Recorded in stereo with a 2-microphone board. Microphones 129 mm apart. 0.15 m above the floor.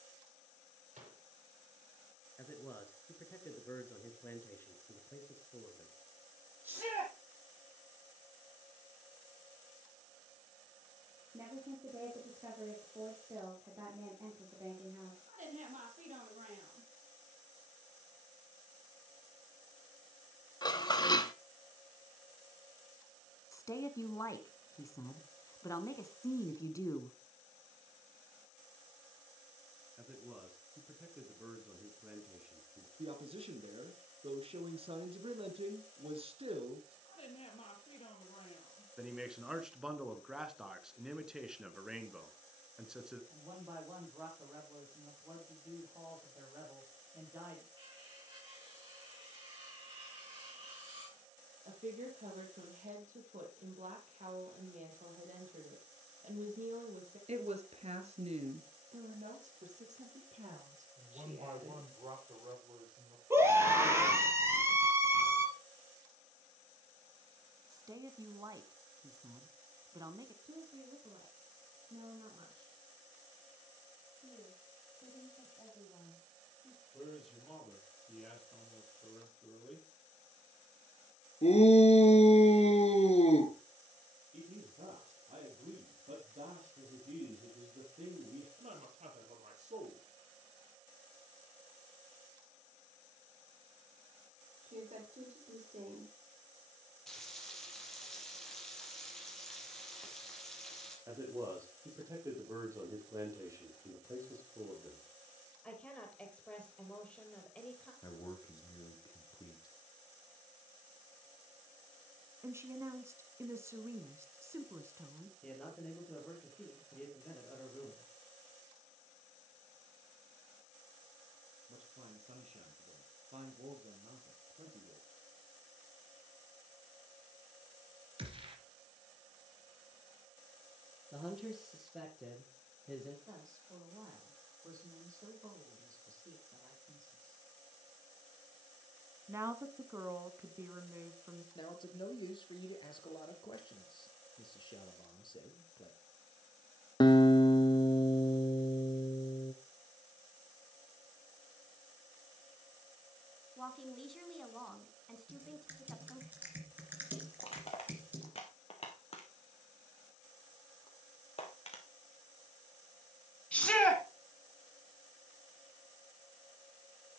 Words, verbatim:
As it was, he protected the birds on his plantation, and the place was full of them. Shit! Never since the day of the discovery of forged bills had that man entered the banking house. I didn't have my feet on the ground. Stay if you like, he said, but I'll make a scene if you do. As it was, he protected the birds on his plantation. The opposition there, though showing signs of relenting, was still... I didn't have my feet on the ground. Then he makes an arched bundle of grass stalks in imitation of a rainbow, and sets it... And one by one brought the revelers from the blood-bedewed halls of their revel, and died. A figure covered from head to foot in black cowl and mantle had entered it, and was kneeling with... It was past noon. There were notes for six hundred pounds. And one by added. one brought the revelers in the... Stay if you like, he said, but I'll make it two or three look like. No, not much. You, they didn't touch everyone. Where is your mother? He asked almost peremptorily. Ooh! It is vast, I agree, but vast as it is, it is the thing we... And I must have that on my soul. She affected disdain. As it was, he protected the birds on his plantation, and the place was full of them. I cannot express emotion of any kind. My work is nearly complete. And she announced, in the serenest, simplest tone, he had not been able to avert defeat, but he had prevented utter ruin. Much fine sunshine today. Fine wolves on mountain. Plenty wolves. The hunters suspected his thus, for a while, was none so bold as to seek the likenesses. Now that the girl could be removed from... Now it's of no use for you to ask a lot of questions, Missus Shallabong said, Clay. Walking leisurely along and stooping to pick up some...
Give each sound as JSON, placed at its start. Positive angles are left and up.
{"t": 0.9, "sound": "a gunshot", "side_deg": -70, "distance_m": 6.0}
{"t": 2.4, "sound": "a man speaking", "side_deg": 20, "distance_m": 2.5}
{"t": 6.6, "sound": "a shout", "side_deg": -15, "distance_m": 7.0}
{"t": 11.3, "sound": "a woman speaking", "side_deg": -20, "distance_m": 3.0}
{"t": 15.3, "sound": "a woman speaking", "side_deg": -75, "distance_m": 4.0}
{"t": 20.6, "sound": "dishes clattering", "side_deg": 35, "distance_m": 0.8}
{"t": 23.5, "sound": "a woman speaking", "side_deg": 25, "distance_m": 1.3}
{"t": 30.0, "sound": "a man speaking", "side_deg": -10, "distance_m": 1.7}
{"t": 33.0, "sound": "a man speaking", "side_deg": -45, "distance_m": 2.5}
{"t": 37.0, "sound": "a woman speaking", "side_deg": 50, "distance_m": 3.5}
{"t": 39.0, "sound": "a man speaking", "side_deg": -5, "distance_m": 1.5}
{"t": 43.3, "sound": "a man speaking", "side_deg": -15, "distance_m": 6.0}
{"t": 47.8, "sound": "cutlery clinking", "side_deg": -35, "distance_m": 7.5}
{"t": 51.6, "sound": "a woman speaking", "side_deg": -75, "distance_m": 5.5}
{"t": 57.3, "sound": "a woman speaking", "side_deg": -55, "distance_m": 2.5}
{"t": 58.9, "sound": "a woman speaking", "side_deg": -65, "distance_m": 5.0}
{"t": 61.0, "sound": "a man speaking", "side_deg": -35, "distance_m": 8.0}
{"t": 63.3, "sound": "a scream", "side_deg": -20, "distance_m": 4.5}
{"t": 67.7, "sound": "a woman speaking", "side_deg": -30, "distance_m": 1.2}
{"t": 70.4, "sound": "a woman speaking", "side_deg": -40, "distance_m": 2.0}
{"t": 74.2, "sound": "a woman speaking", "side_deg": 25, "distance_m": 6.5}
{"t": 76.9, "sound": "a man speaking", "side_deg": 0, "distance_m": 5.0}
{"t": 81.4, "sound": "a shout", "side_deg": 55, "distance_m": 2.0}
{"t": 84.3, "sound": "a man speaking", "side_deg": -55, "distance_m": 4.5}
{"t": 88.6, "sound": "a man speaking", "side_deg": -65, "distance_m": 5.0}
{"t": 94.6, "sound": "a woman speaking", "side_deg": -60, "distance_m": 6.0}
{"t": 97.1, "sound": "frying", "side_deg": 5, "distance_m": 5.0}
{"t": 101.1, "sound": "a man speaking", "side_deg": -25, "distance_m": 4.5}
{"t": 105.6, "sound": "a woman speaking", "side_deg": 10, "distance_m": 3.5}
{"t": 108.0, "sound": "a man speaking", "side_deg": 30, "distance_m": 2.5}
{"t": 112.4, "sound": "a woman speaking", "side_deg": -20, "distance_m": 1.2}
{"t": 115.4, "sound": "a man speaking", "side_deg": 10, "distance_m": 4.0}
{"t": 121.7, "sound": "a man speaking", "side_deg": -55, "distance_m": 2.5}
{"t": 128.2, "sound": "a gunshot", "side_deg": -45, "distance_m": 2.5}
{"t": 131.1, "sound": "a man speaking", "side_deg": -5, "distance_m": 2.5}
{"t": 133.3, "sound": "a woman speaking", "side_deg": -25, "distance_m": 6.0}
{"t": 139.3, "sound": "a woman speaking", "side_deg": -20, "distance_m": 1.1}
{"t": 141.6, "sound": "a man speaking", "side_deg": 40, "distance_m": 2.5}
{"t": 147.0, "sound": "a guitar", "side_deg": 35, "distance_m": 0.7}
{"t": 153.6, "sound": "a woman speaking", "side_deg": 0, "distance_m": 1.7}
{"t": 155.3, "sound": "typing on a keyboard", "side_deg": -10, "distance_m": 2.5}
{"t": 157.4, "sound": "crushing", "side_deg": 50, "distance_m": 2.0}
{"t": 163.5, "sound": "a shout", "side_deg": 10, "distance_m": 1.8}